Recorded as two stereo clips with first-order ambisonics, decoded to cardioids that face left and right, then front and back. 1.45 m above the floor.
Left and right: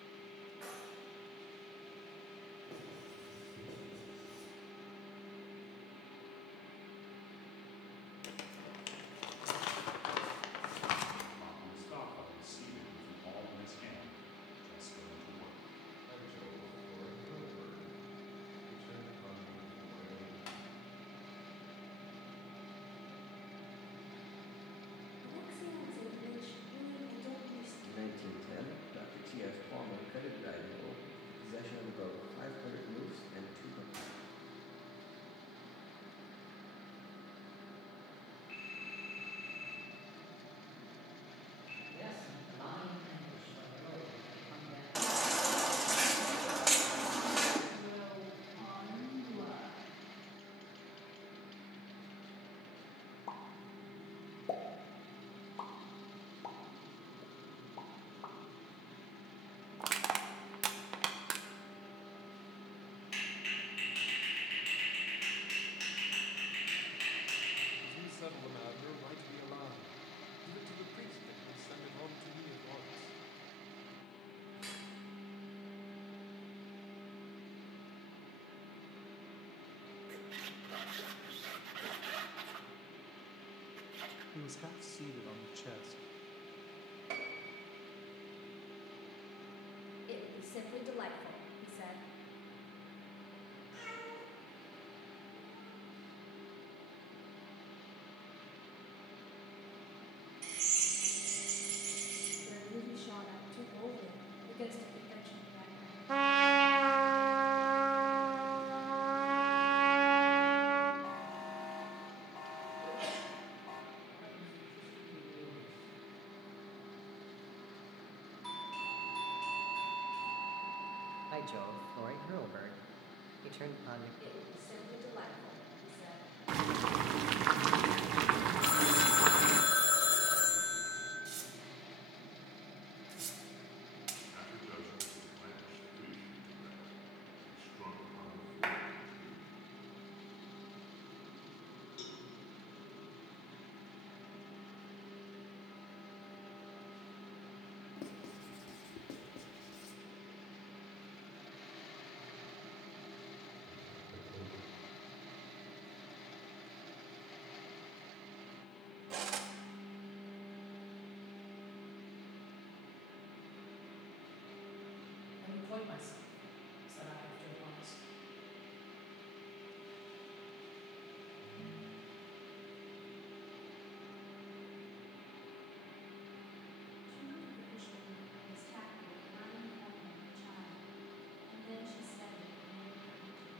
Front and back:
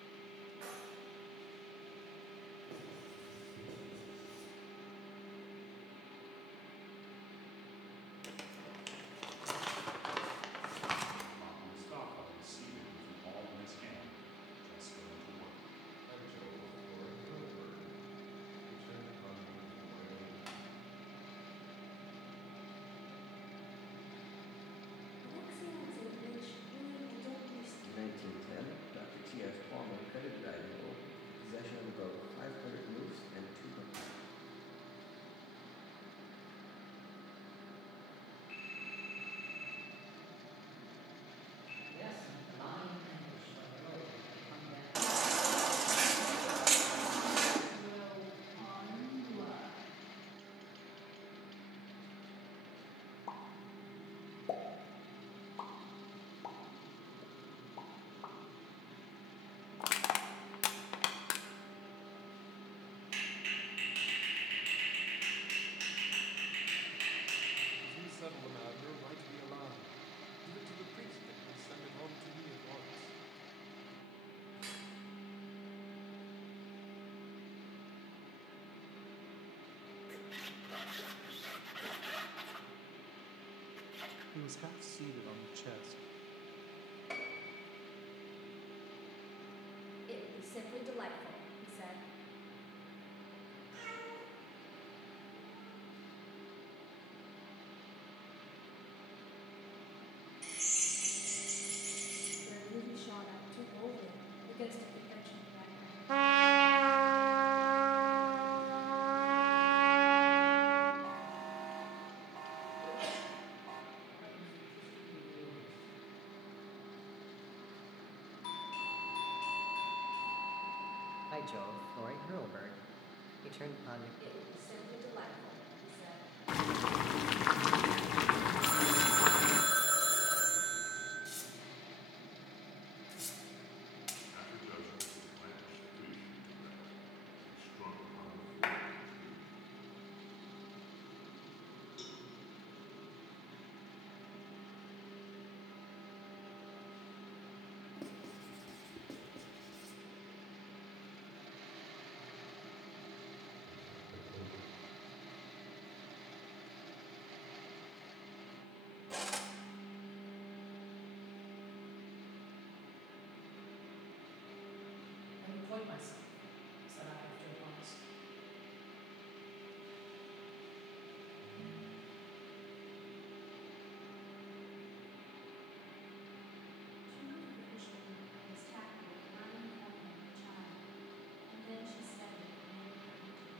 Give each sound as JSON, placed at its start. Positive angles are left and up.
{"t": 0.6, "sound": "keys jangling", "azimuth_deg": -160, "distance_m": 6.5}
{"t": 2.7, "sound": "writing", "azimuth_deg": 175, "distance_m": 6.5}
{"t": 8.2, "sound": "crumpling", "azimuth_deg": 95, "distance_m": 1.0}
{"t": 11.4, "sound": "a man speaking", "azimuth_deg": 130, "distance_m": 2.5}
{"t": 16.1, "sound": "a man speaking", "azimuth_deg": 175, "distance_m": 6.5}
{"t": 20.5, "sound": "tapping", "azimuth_deg": 105, "distance_m": 2.5}
{"t": 25.2, "sound": "a woman speaking", "azimuth_deg": 65, "distance_m": 3.5}
{"t": 27.8, "sound": "a man speaking", "azimuth_deg": 40, "distance_m": 1.9}
{"t": 33.9, "sound": "a gunshot", "azimuth_deg": -140, "distance_m": 4.5}
{"t": 38.5, "sound": "a phone ringing", "azimuth_deg": 55, "distance_m": 5.5}
{"t": 41.9, "sound": "a man speaking", "azimuth_deg": -160, "distance_m": 3.5}
{"t": 45.0, "sound": "a baby crying", "azimuth_deg": -165, "distance_m": 0.9}
{"t": 47.7, "sound": "a woman speaking", "azimuth_deg": 150, "distance_m": 5.5}
{"t": 53.3, "sound": "a pop", "azimuth_deg": 45, "distance_m": 1.4}
{"t": 59.8, "sound": "crushing", "azimuth_deg": -30, "distance_m": 0.7}
{"t": 63.1, "sound": "a clap", "azimuth_deg": 165, "distance_m": 6.0}
{"t": 67.8, "sound": "a man speaking", "azimuth_deg": 115, "distance_m": 1.3}
{"t": 74.6, "sound": "dripping", "azimuth_deg": 175, "distance_m": 5.0}
{"t": 80.1, "sound": "a squeak", "azimuth_deg": -95, "distance_m": 0.8}
{"t": 84.3, "sound": "a man speaking", "azimuth_deg": 175, "distance_m": 0.7}
{"t": 87.1, "sound": "a piano", "azimuth_deg": -90, "distance_m": 1.7}
{"t": 90.1, "sound": "a woman speaking", "azimuth_deg": 90, "distance_m": 2.5}
{"t": 93.7, "sound": "a cat meowing", "azimuth_deg": 165, "distance_m": 7.0}
{"t": 100.4, "sound": "a drill", "azimuth_deg": -105, "distance_m": 2.0}
{"t": 102.5, "sound": "a woman speaking", "azimuth_deg": 30, "distance_m": 3.0}
{"t": 106.1, "sound": "a trumpet", "azimuth_deg": -155, "distance_m": 0.7}
{"t": 111.0, "sound": "a buzzer", "azimuth_deg": 135, "distance_m": 1.8}
{"t": 112.8, "sound": "a sneeze", "azimuth_deg": -145, "distance_m": 6.0}
{"t": 114.1, "sound": "a man speaking", "azimuth_deg": 20, "distance_m": 3.5}
{"t": 118.4, "sound": "a doorbell", "azimuth_deg": -5, "distance_m": 1.7}
{"t": 121.3, "sound": "a man speaking", "azimuth_deg": -100, "distance_m": 1.1}
{"t": 124.2, "sound": "a woman speaking", "azimuth_deg": 155, "distance_m": 5.0}
{"t": 126.5, "sound": "boiling", "azimuth_deg": -50, "distance_m": 0.6}
{"t": 128.6, "sound": "a phone ringing", "azimuth_deg": 85, "distance_m": 1.9}
{"t": 131.2, "sound": "tearing paper", "azimuth_deg": -75, "distance_m": 1.5}
{"t": 134.3, "sound": "a man speaking", "azimuth_deg": -20, "distance_m": 4.0}
{"t": 138.6, "sound": "a clap", "azimuth_deg": -10, "distance_m": 1.7}
{"t": 142.0, "sound": "a cowbell", "azimuth_deg": 70, "distance_m": 2.0}
{"t": 148.0, "sound": "writing", "azimuth_deg": 100, "distance_m": 1.3}
{"t": 153.7, "sound": "laughter", "azimuth_deg": -150, "distance_m": 6.0}
{"t": 159.1, "sound": "cutlery clinking", "azimuth_deg": -95, "distance_m": 1.0}
{"t": 165.4, "sound": "a man speaking", "azimuth_deg": 165, "distance_m": 7.0}
{"t": 171.4, "sound": "a ringtone", "azimuth_deg": -150, "distance_m": 1.3}
{"t": 177.1, "sound": "a woman speaking", "azimuth_deg": -155, "distance_m": 7.5}